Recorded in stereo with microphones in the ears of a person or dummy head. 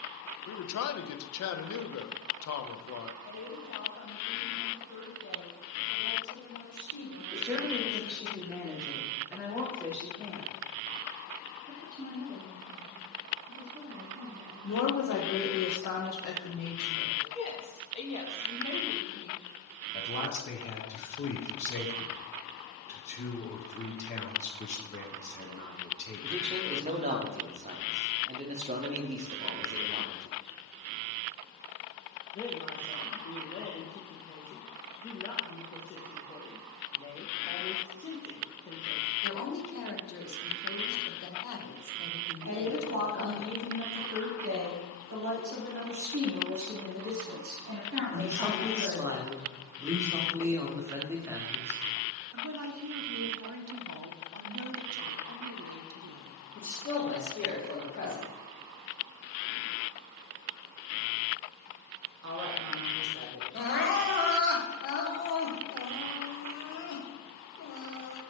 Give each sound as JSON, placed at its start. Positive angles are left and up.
{"t": 0.5, "sound": "a man speaking", "side_deg": 75, "distance_m": 0.6}
{"t": 3.2, "sound": "a woman speaking", "side_deg": 50, "distance_m": 1.2}
{"t": 7.3, "sound": "a woman speaking", "side_deg": -5, "distance_m": 2.0}
{"t": 11.7, "sound": "a woman speaking", "side_deg": -25, "distance_m": 1.1}
{"t": 14.6, "sound": "a woman speaking", "side_deg": 70, "distance_m": 0.8}
{"t": 17.2, "sound": "a woman speaking", "side_deg": 30, "distance_m": 0.8}
{"t": 19.9, "sound": "a man speaking", "side_deg": 35, "distance_m": 0.6}
{"t": 26.2, "sound": "a man speaking", "side_deg": -30, "distance_m": 0.5}
{"t": 32.3, "sound": "a man speaking", "side_deg": 20, "distance_m": 0.6}
{"t": 39.2, "sound": "a woman speaking", "side_deg": 70, "distance_m": 1.0}
{"t": 42.5, "sound": "a woman speaking", "side_deg": -60, "distance_m": 0.8}
{"t": 48.1, "sound": "a man speaking", "side_deg": -10, "distance_m": 0.9}
{"t": 52.3, "sound": "a woman speaking", "side_deg": -75, "distance_m": 0.5}
{"t": 56.5, "sound": "a man speaking", "side_deg": 40, "distance_m": 1.1}
{"t": 62.2, "sound": "a woman speaking", "side_deg": -50, "distance_m": 0.9}
{"t": 63.5, "sound": "crying", "side_deg": 45, "distance_m": 0.8}